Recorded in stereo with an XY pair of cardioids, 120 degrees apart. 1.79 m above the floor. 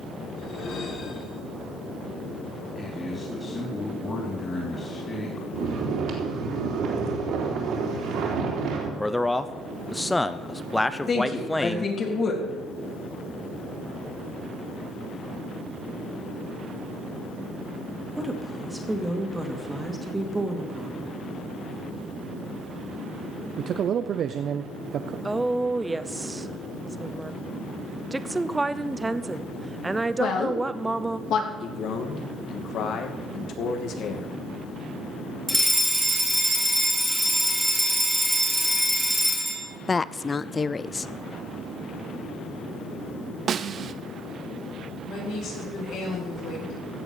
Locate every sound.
0.3 s a whoosh: 50° left, 7.5 m
2.8 s a man speaking: 20° left, 4 m
5.5 s snoring: 65° right, 3.5 m
9.0 s a man speaking: 10° left, 0.7 m
11.1 s a woman speaking: 40° left, 3.5 m
18.2 s a woman speaking: 10° right, 2.5 m
23.6 s a man speaking: 50° right, 0.7 m
25.2 s a woman speaking: 15° right, 0.8 m
30.2 s a woman speaking: 70° left, 3 m
31.6 s a man speaking: 60° left, 2.5 m
35.5 s a fire alarm: 5° right, 2.5 m
39.9 s a woman speaking: 25° left, 0.5 m
43.5 s a snare drum: 45° right, 0.7 m
45.0 s a woman speaking: 65° left, 8 m